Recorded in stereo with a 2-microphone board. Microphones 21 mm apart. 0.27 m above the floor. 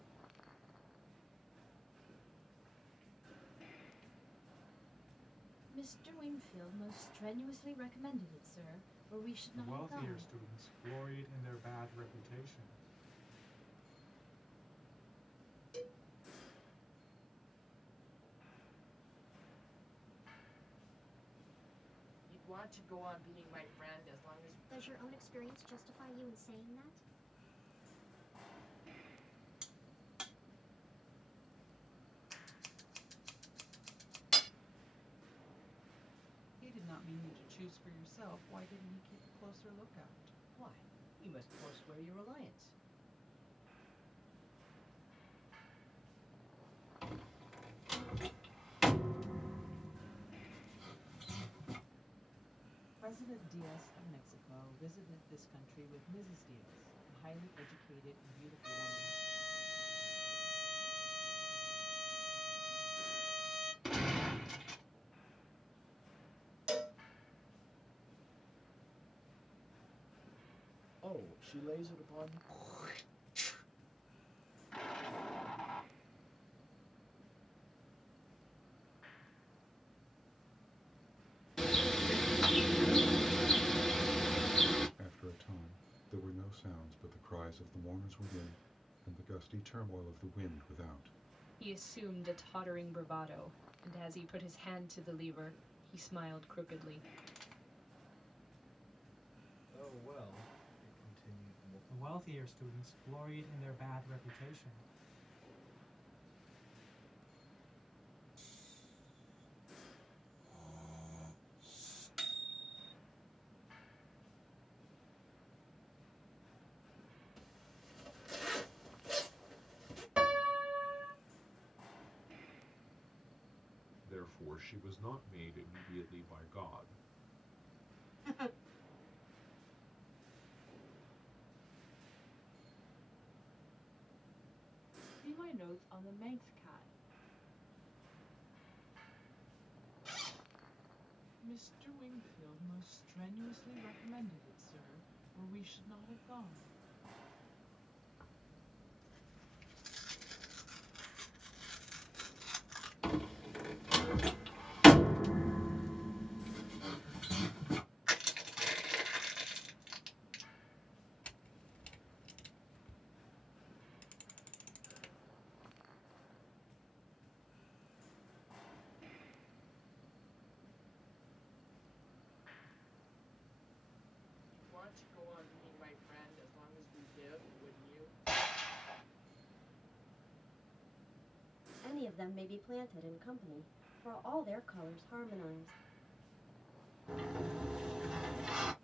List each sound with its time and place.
5.7 s a woman speaking: 20° left (ahead or behind), 1.1 m
9.6 s a man speaking: 20° left (ahead or behind), 1.5 m
15.7 s a cowbell: 35° left (ahead or behind), 1.0 m
22.3 s a woman speaking: 5° left (ahead or behind), 2.0 m
24.7 s a woman speaking: 15° left (ahead or behind), 1.6 m
29.6 s a crack: 40° right (ahead or behind), 0.8 m
32.3 s scissors: centre (ahead or behind), 0.5 m
34.3 s hammering: 10° left (ahead or behind), 0.5 m
36.6 s a woman speaking: 20° left (ahead or behind), 1.0 m
40.6 s a man speaking: centre (ahead or behind), 1.1 m
47.0 s a door slam: centre (ahead or behind), 1.0 m
53.0 s a woman speaking: 10° right (ahead or behind), 1.5 m
58.6 s a violin: 25° right (ahead or behind), 1.1 m
63.8 s a gunshot: 5° right (ahead or behind), 1.8 m
66.7 s a cowbell: 40° right (ahead or behind), 1.4 m
71.0 s a man speaking: 15° left (ahead or behind), 1.0 m
72.5 s throat clearing: 20° left (ahead or behind), 0.7 m
74.7 s an explosion: 40° left (ahead or behind), 1.8 m
81.6 s a bird: 20° left (ahead or behind), 0.9 m
85.0 s a man speaking: 10° left (ahead or behind), 0.9 m
91.6 s a woman speaking: 5° right (ahead or behind), 1.0 m
97.2 s a pop: centre (ahead or behind), 2.0 m
99.7 s a man speaking: 50° left (ahead or behind), 1.6 m
101.9 s a man speaking: centre (ahead or behind), 1.8 m
108.4 s snoring: 15° left (ahead or behind), 1.5 m
112.2 s a microwave: 10° right (ahead or behind), 0.9 m
117.4 s a zipper: 5° right (ahead or behind), 1.0 m
120.2 s a piano: 60° right (ahead or behind), 0.7 m
124.0 s a man speaking: 10° right (ahead or behind), 1.1 m
128.2 s a giggle: 10° right (ahead or behind), 0.8 m
135.2 s a woman speaking: 30° left (ahead or behind), 1.2 m
140.1 s a zipper: 10° left (ahead or behind), 0.8 m
141.4 s a woman speaking: 30° right (ahead or behind), 1.2 m
148.2 s tearing paper: 20° left (ahead or behind), 0.8 m
153.0 s a door slam: 15° left (ahead or behind), 0.9 m
158.1 s crushing: 25° right (ahead or behind), 1.6 m
161.2 s a camera shutter: 80° left, 0.6 m
174.5 s a woman speaking: 25° left (ahead or behind), 1.6 m
178.3 s a gunshot: 40° left (ahead or behind), 1.6 m
181.8 s a woman speaking: 20° left (ahead or behind), 1.5 m
187.1 s a sliding door: 35° right (ahead or behind), 0.9 m